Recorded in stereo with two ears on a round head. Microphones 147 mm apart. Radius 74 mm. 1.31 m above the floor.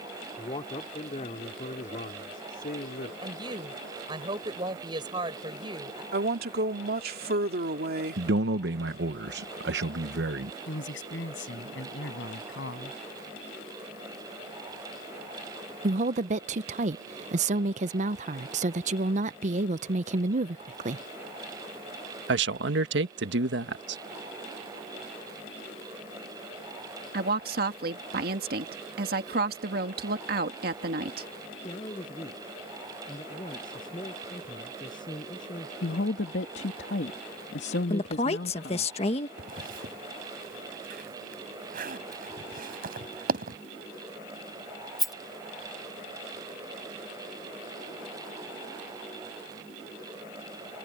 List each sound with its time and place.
0.4 s a man speaking: 35° left (ahead or behind); by 3.1 s 60° left (ahead or behind)
3.2 s a woman speaking: 25° right (ahead or behind)
6.1 s a woman speaking: 60° right (ahead or behind)
8.2 s a man speaking: 65° right (ahead or behind)
10.7 s a man speaking: 75° left (ahead or behind)
15.8 s a woman speaking: 40° right (ahead or behind)
22.3 s a man speaking: 75° right (ahead or behind)
27.1 s a woman speaking: 55° right (ahead or behind)
31.6 s a man speaking: 25° left (ahead or behind)
35.8 s a woman speaking: 70° left (ahead or behind)
37.9 s a woman speaking: 35° left (ahead or behind)
39.4 s a zipper: 55° right (ahead or behind)
45.0 s a rattle: centre (ahead or behind)